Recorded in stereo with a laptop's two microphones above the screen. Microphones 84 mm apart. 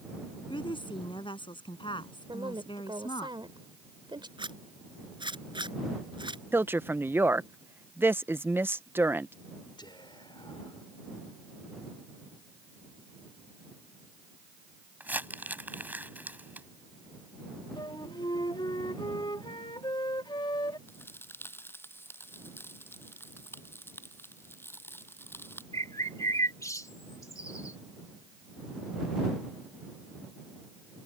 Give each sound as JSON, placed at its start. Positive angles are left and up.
{"t": 0.5, "sound": "a woman speaking", "side_deg": 85}
{"t": 2.3, "sound": "a woman speaking", "side_deg": -75}
{"t": 4.4, "sound": "a zipper", "side_deg": -80}
{"t": 6.5, "sound": "a woman speaking", "side_deg": -25}
{"t": 9.8, "sound": "whispering", "side_deg": 70}
{"t": 15.0, "sound": "crumpling", "side_deg": -20}
{"t": 17.8, "sound": "a flute", "side_deg": 70}
{"t": 20.9, "sound": "a crack", "side_deg": 25}
{"t": 25.7, "sound": "a bird", "side_deg": 40}